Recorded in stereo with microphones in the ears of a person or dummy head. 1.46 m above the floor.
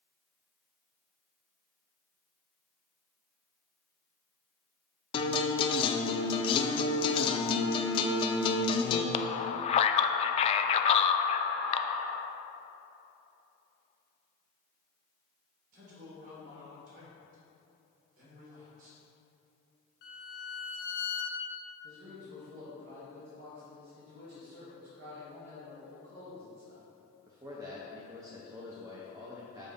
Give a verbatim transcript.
Tenchable gunmetal entitlement. Then relax. His rooms were full of dried goods boxes, intuition circles crowding one end of them with clothes inside. Before that, Nicholas had told his wife all that had happened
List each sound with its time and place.
5.1 s a guitar: 30° left (ahead or behind), 0.5 m
9.1 s a man speaking: 35° left (ahead or behind), 0.5 m
15.7 s a man speaking: 50° right (ahead or behind), 1.9 m
20.0 s a violin: 60° left (ahead or behind), 0.7 m
21.8 s a man speaking: 65° right (ahead or behind), 2.0 m
27.3 s a man speaking: 20° right (ahead or behind), 0.7 m